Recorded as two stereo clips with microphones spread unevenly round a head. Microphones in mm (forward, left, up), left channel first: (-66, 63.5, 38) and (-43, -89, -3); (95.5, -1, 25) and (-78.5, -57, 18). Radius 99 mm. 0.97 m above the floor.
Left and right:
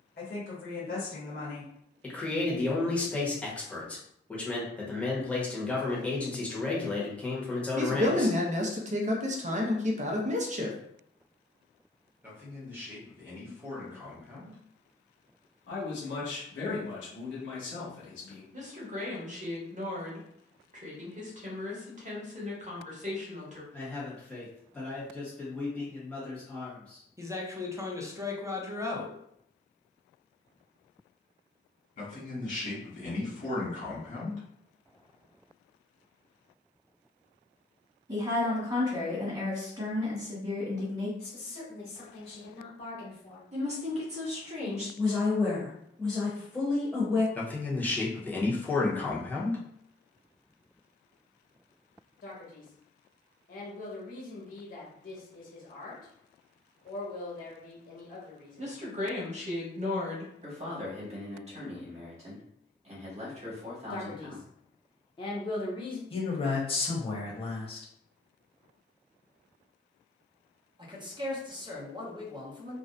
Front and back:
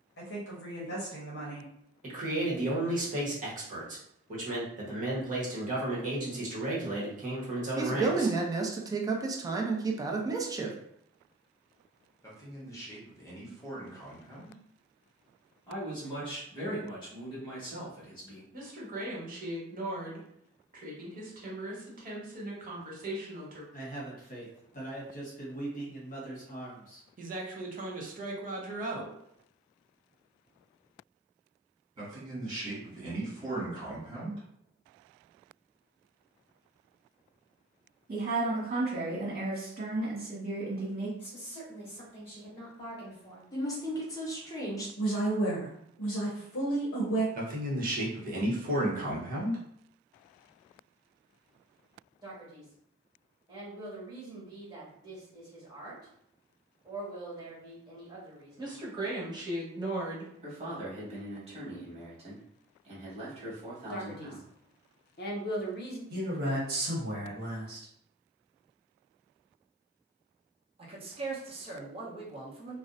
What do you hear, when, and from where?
0.2 s a woman speaking: 50° left, 0.8 m
2.0 s a man speaking: 165° right, 1.0 m
7.8 s a man speaking: 95° right, 0.5 m
12.2 s a man speaking: 45° right, 0.9 m
15.7 s a man speaking: 85° left, 1.2 m
18.5 s a woman speaking: 120° right, 1.1 m
23.7 s a man speaking: straight ahead, 1.0 m
27.2 s a man speaking: 135° right, 0.6 m
32.0 s a man speaking: 135° left, 1.6 m
38.1 s a woman speaking: 125° right, 1.5 m
41.2 s a woman speaking: 75° left, 1.2 m
43.5 s a woman speaking: 55° right, 0.9 m
45.0 s a woman speaking: 10° left, 0.6 m
47.4 s a man speaking: 170° right, 0.8 m
52.2 s a man speaking: 130° left, 1.3 m
58.6 s a woman speaking: 100° right, 1.1 m
60.4 s a man speaking: 110° right, 1.2 m
63.9 s a man speaking: 30° left, 0.5 m
66.1 s a man speaking: 155° left, 1.0 m
70.8 s a man speaking: 115° right, 0.8 m